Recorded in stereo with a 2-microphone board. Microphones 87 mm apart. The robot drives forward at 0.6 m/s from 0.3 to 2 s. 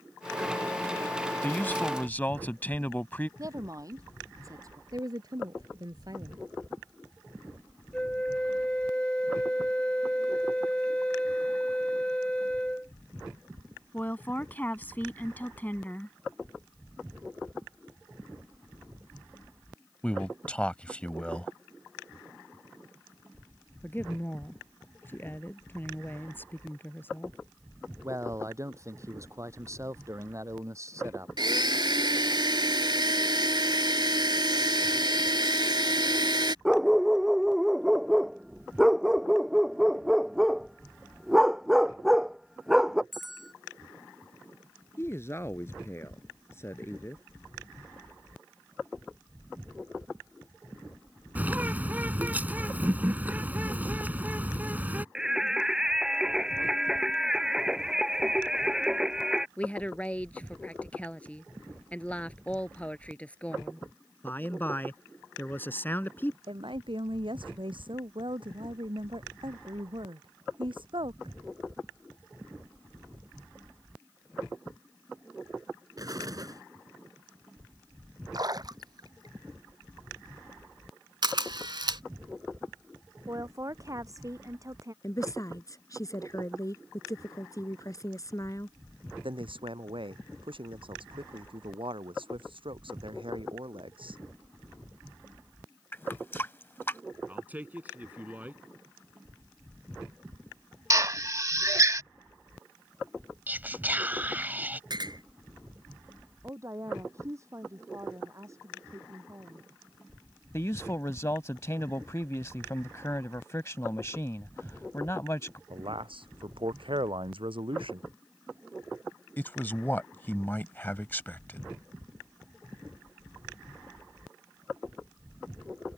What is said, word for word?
The useful results obtainable pre- Never mind, said Squirrel. There was a tumult, then silence. Boil four calves' feet until tender. We will talk, if you will. Forgive Nora, she added, turning away and speaking to herself. Well, I don't think he was quite himself during that illness setup. He is always pale, said Edith. We had a rage for practicality, and laughed all poetry to scorn. By and by, there was a sound of people. It might be only yesterday, so well did I remember every word. He spoke. Boil four calves' feet until ten. And besides, she said hurriedly, with difficulty repressing a smile. Then they swam away, pushing themselves quickly through the water with swift strokes of their hairy oar-legs. I'll take it if you like. It's time. Oh, Diana, please find your father and ask him to take me home. The useful results obtainable previously from the current of a frictional machine were not much. Alas, for poor Caroline's resolution. It was what he might have expected.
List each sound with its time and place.
1.4 s a man speaking: 25° left (ahead or behind); by 3.3 s 20° left (ahead or behind)
3.4 s a woman speaking: 40° right (ahead or behind)
4.9 s a woman speaking: 50° right (ahead or behind)
7.9 s a flute: 10° left (ahead or behind)
13.9 s a woman speaking: 20° left (ahead or behind)
20.0 s a man speaking: 15° left (ahead or behind)
23.8 s a woman speaking: 20° left (ahead or behind)
28.0 s a man speaking: 35° right (ahead or behind)
31.4 s a blender: 60° right (ahead or behind)
36.6 s a dog barking: centre (ahead or behind)
43.1 s a bell: centre (ahead or behind)
45.0 s a woman speaking: 30° left (ahead or behind)
51.4 s a bird: 20° right (ahead or behind)
55.1 s singing: 10° right (ahead or behind)
59.6 s a woman speaking: 15° left (ahead or behind)
64.2 s a man speaking: 25° left (ahead or behind)
66.5 s a woman speaking: 75° right (ahead or behind)
76.0 s an explosion: 45° right (ahead or behind)
78.3 s a splash: 50° right (ahead or behind)
81.2 s a camera shutter: 60° right (ahead or behind)
83.3 s a woman speaking: 40° right (ahead or behind)
85.0 s a woman speaking: 40° left (ahead or behind)
89.2 s a man speaking: 75° right (ahead or behind)
95.9 s a running tap: 25° left (ahead or behind)
97.3 s a man speaking: 20° right (ahead or behind)
100.9 s a drill: 40° right (ahead or behind)
103.5 s whispering: 20° right (ahead or behind)
104.9 s a clink: 55° right (ahead or behind)
106.4 s a woman speaking: 35° right (ahead or behind)
110.5 s a man speaking: 35° left (ahead or behind)
115.7 s a man speaking: 80° right
119.4 s a man speaking: 25° left (ahead or behind)